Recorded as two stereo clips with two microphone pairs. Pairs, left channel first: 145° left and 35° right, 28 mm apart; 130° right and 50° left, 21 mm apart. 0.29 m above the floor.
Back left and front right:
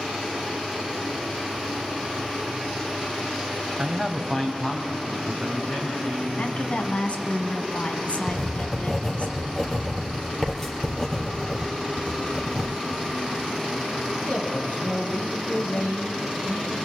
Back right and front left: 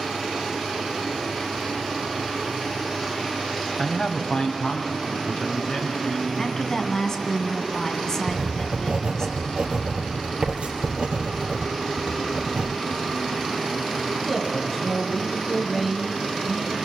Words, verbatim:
I have a fine comment. After that last glimmer of light beside the dead ladies. Yeah, but it's no ready.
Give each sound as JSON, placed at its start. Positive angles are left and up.
{"t": 3.8, "sound": "a man speaking", "azimuth_deg": -115, "distance_m": 1.8}
{"t": 6.4, "sound": "a woman speaking", "azimuth_deg": 170, "distance_m": 2.0}
{"t": 8.3, "sound": "writing", "azimuth_deg": 65, "distance_m": 2.5}
{"t": 14.2, "sound": "a man speaking", "azimuth_deg": 155, "distance_m": 5.0}